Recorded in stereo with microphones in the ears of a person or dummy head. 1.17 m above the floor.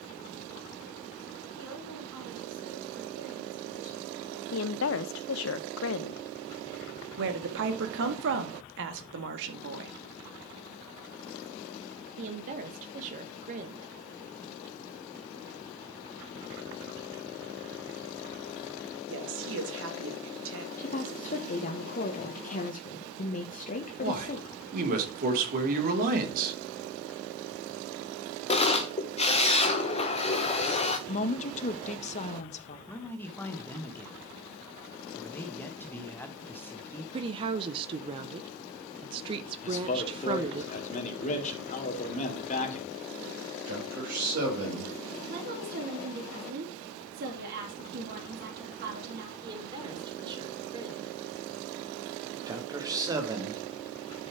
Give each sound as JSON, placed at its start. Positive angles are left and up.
{"t": 1.6, "sound": "a woman speaking", "side_deg": -75, "distance_m": 5.5}
{"t": 4.5, "sound": "a woman speaking", "side_deg": 65, "distance_m": 0.7}
{"t": 7.2, "sound": "a woman speaking", "side_deg": -70, "distance_m": 1.6}
{"t": 12.2, "sound": "a woman speaking", "side_deg": -45, "distance_m": 1.0}
{"t": 19.1, "sound": "a woman speaking", "side_deg": -70, "distance_m": 2.0}
{"t": 20.8, "sound": "a woman speaking", "side_deg": 40, "distance_m": 0.9}
{"t": 24.0, "sound": "a man speaking", "side_deg": -50, "distance_m": 2.5}
{"t": 28.5, "sound": "a camera shutter", "side_deg": 30, "distance_m": 1.0}
{"t": 31.1, "sound": "a woman speaking", "side_deg": 40, "distance_m": 1.2}
{"t": 32.9, "sound": "a man speaking", "side_deg": 10, "distance_m": 1.2}
{"t": 37.1, "sound": "a woman speaking", "side_deg": -30, "distance_m": 0.5}
{"t": 39.6, "sound": "a man speaking", "side_deg": 45, "distance_m": 2.0}
{"t": 43.7, "sound": "a man speaking", "side_deg": -55, "distance_m": 5.0}
{"t": 45.3, "sound": "a woman speaking", "side_deg": -55, "distance_m": 2.5}
{"t": 49.4, "sound": "a woman speaking", "side_deg": -25, "distance_m": 2.5}
{"t": 52.5, "sound": "a man speaking", "side_deg": -20, "distance_m": 1.5}